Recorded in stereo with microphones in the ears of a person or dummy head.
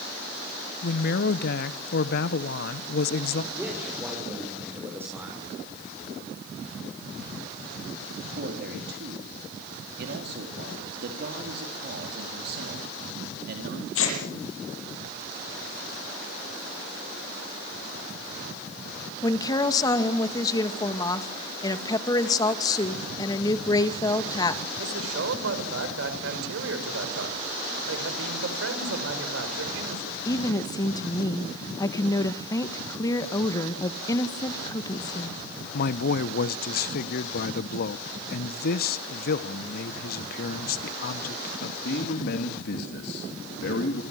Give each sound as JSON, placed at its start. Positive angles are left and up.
{"t": 0.8, "sound": "a woman speaking", "side_deg": 60, "distance_m": 1.2}
{"t": 3.5, "sound": "a man speaking", "side_deg": -15, "distance_m": 7.0}
{"t": 8.4, "sound": "a man speaking", "side_deg": -70, "distance_m": 4.0}
{"t": 13.9, "sound": "tearing paper", "side_deg": 80, "distance_m": 8.0}
{"t": 19.2, "sound": "a woman speaking", "side_deg": 20, "distance_m": 2.5}
{"t": 24.8, "sound": "a man speaking", "side_deg": -80, "distance_m": 5.5}
{"t": 30.2, "sound": "a woman speaking", "side_deg": 20, "distance_m": 1.2}
{"t": 35.7, "sound": "a man speaking", "side_deg": 50, "distance_m": 0.9}
{"t": 41.8, "sound": "a man speaking", "side_deg": 65, "distance_m": 3.0}